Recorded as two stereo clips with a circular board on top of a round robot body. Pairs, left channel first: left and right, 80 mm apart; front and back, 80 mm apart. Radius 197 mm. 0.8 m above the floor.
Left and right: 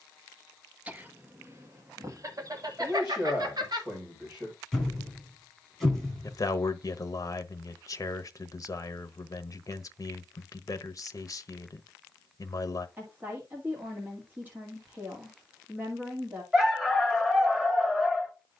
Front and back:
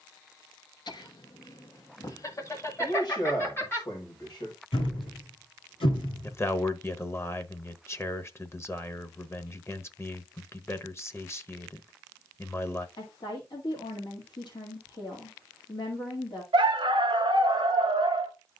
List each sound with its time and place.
0.9 s laughter: 20° right, 1.3 m; by 3.8 s 60° right, 2.5 m
2.8 s a man speaking: 40° right, 4 m
4.7 s a thud: 5° left, 1.8 m
6.2 s a man speaking: 55° left, 1.0 m
13.0 s a woman speaking: 25° right, 2 m
16.5 s a dog barking: straight behind, 0.8 m